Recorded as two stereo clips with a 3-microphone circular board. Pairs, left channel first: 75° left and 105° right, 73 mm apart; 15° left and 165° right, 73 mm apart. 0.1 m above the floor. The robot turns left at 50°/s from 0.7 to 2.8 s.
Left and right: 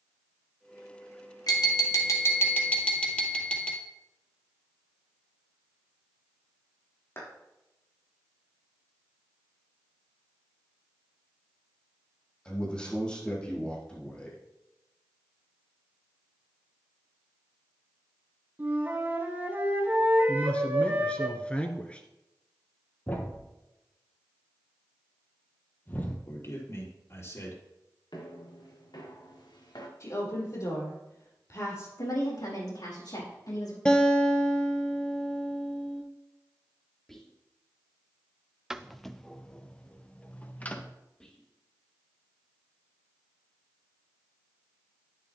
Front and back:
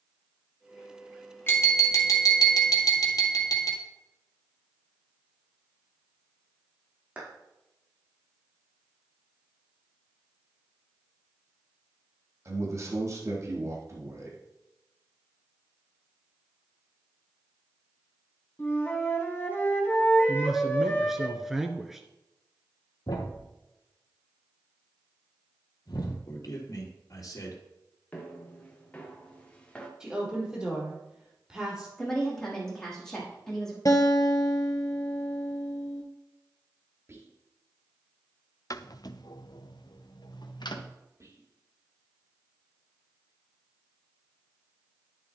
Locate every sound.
1.5 s tapping: 70° left, 2.0 m; by 3.7 s 5° left, 2.0 m
7.2 s a clap: 125° left, 5 m
12.4 s a man speaking: 150° left, 4 m
18.6 s a flute: 45° right, 2.5 m
20.3 s a man speaking: 115° left, 1.1 m
23.1 s a thud: 15° left, 1.5 m
26.3 s a man speaking: 35° left, 2.5 m
28.1 s footsteps: 80° left, 3.5 m; by 29.9 s 90° left, 2.5 m
30.0 s a woman speaking: 115° left, 4 m
32.0 s a woman speaking: 95° left, 4.5 m
33.9 s a guitar: straight ahead, 1.5 m
37.1 s whispering: 160° left, 2.5 m
38.7 s footsteps: 20° right, 0.5 m; by 40.9 s 5° left, 1.6 m
41.2 s whispering: 155° left, 2.5 m